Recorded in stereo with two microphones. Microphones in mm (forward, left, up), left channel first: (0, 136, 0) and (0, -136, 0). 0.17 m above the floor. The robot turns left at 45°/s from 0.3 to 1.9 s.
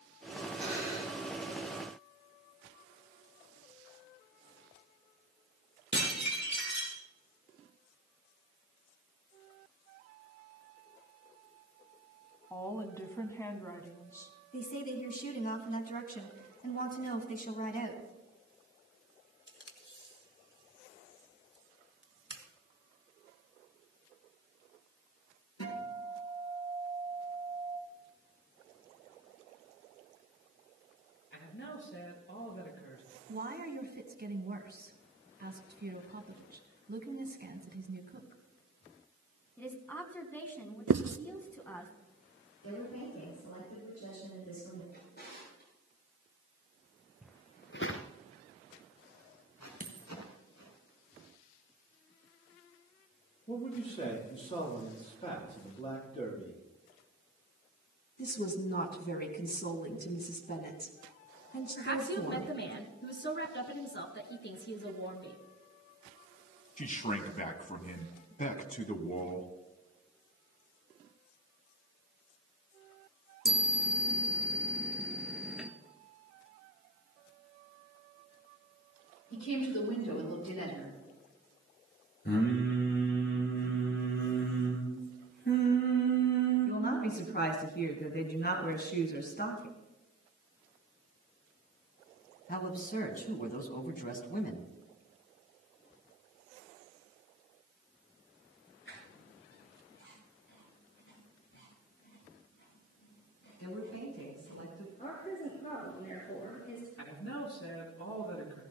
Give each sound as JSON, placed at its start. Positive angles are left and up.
{"t": 0.6, "sound": "breathing", "side_deg": 0, "distance_m": 6.5}
{"t": 5.9, "sound": "dishes clattering", "side_deg": 40, "distance_m": 3.5}
{"t": 12.5, "sound": "a woman speaking", "side_deg": 10, "distance_m": 1.0}
{"t": 14.5, "sound": "a woman speaking", "side_deg": 30, "distance_m": 1.8}
{"t": 19.5, "sound": "tape being pulled", "side_deg": -45, "distance_m": 2.0}
{"t": 25.6, "sound": "a guitar", "side_deg": 65, "distance_m": 3.0}
{"t": 31.3, "sound": "a man speaking", "side_deg": 45, "distance_m": 3.0}
{"t": 33.3, "sound": "a woman speaking", "side_deg": -35, "distance_m": 1.3}
{"t": 39.6, "sound": "a woman speaking", "side_deg": 5, "distance_m": 1.5}
{"t": 40.9, "sound": "writing", "side_deg": -65, "distance_m": 0.5}
{"t": 42.6, "sound": "a woman speaking", "side_deg": 80, "distance_m": 7.0}
{"t": 44.9, "sound": "a drawer", "side_deg": 40, "distance_m": 8.0}
{"t": 47.2, "sound": "footsteps", "side_deg": -5, "distance_m": 0.6}
{"t": 49.8, "sound": "a dropped coin", "side_deg": -35, "distance_m": 1.6}
{"t": 53.5, "sound": "a man speaking", "side_deg": 25, "distance_m": 4.5}
{"t": 58.2, "sound": "a woman speaking", "side_deg": 35, "distance_m": 1.8}
{"t": 61.8, "sound": "a woman speaking", "side_deg": 40, "distance_m": 1.5}
{"t": 66.8, "sound": "a man speaking", "side_deg": 30, "distance_m": 1.2}
{"t": 73.5, "sound": "a chime", "side_deg": 0, "distance_m": 1.0}
{"t": 79.3, "sound": "a woman speaking", "side_deg": 80, "distance_m": 7.5}
{"t": 82.2, "sound": "singing", "side_deg": 35, "distance_m": 3.0}
{"t": 86.7, "sound": "a woman speaking", "side_deg": 35, "distance_m": 1.5}
{"t": 92.5, "sound": "a man speaking", "side_deg": 30, "distance_m": 1.6}
{"t": 98.9, "sound": "a squeak", "side_deg": 45, "distance_m": 6.5}
{"t": 103.6, "sound": "a woman speaking", "side_deg": 70, "distance_m": 8.5}
{"t": 105.0, "sound": "a woman speaking", "side_deg": 30, "distance_m": 2.5}
{"t": 107.0, "sound": "a man speaking", "side_deg": 60, "distance_m": 3.5}